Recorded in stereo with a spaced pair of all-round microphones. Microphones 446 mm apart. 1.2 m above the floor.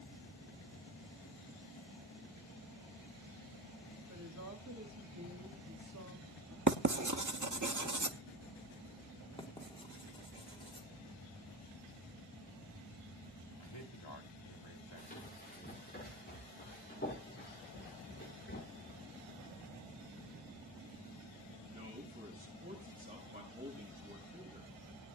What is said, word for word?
Put it all for this big and soft. No, for sports, it's off by holding toward fielder.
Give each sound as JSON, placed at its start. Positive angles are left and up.
{"t": 4.1, "sound": "a woman speaking", "side_deg": -35, "distance_m": 2.0}
{"t": 6.7, "sound": "writing", "side_deg": -40, "distance_m": 0.8}
{"t": 9.4, "sound": "writing", "side_deg": 10, "distance_m": 2.0}
{"t": 13.6, "sound": "a man speaking", "side_deg": 70, "distance_m": 2.0}
{"t": 15.0, "sound": "running footsteps", "side_deg": 20, "distance_m": 7.0}
{"t": 21.6, "sound": "a man speaking", "side_deg": -20, "distance_m": 7.0}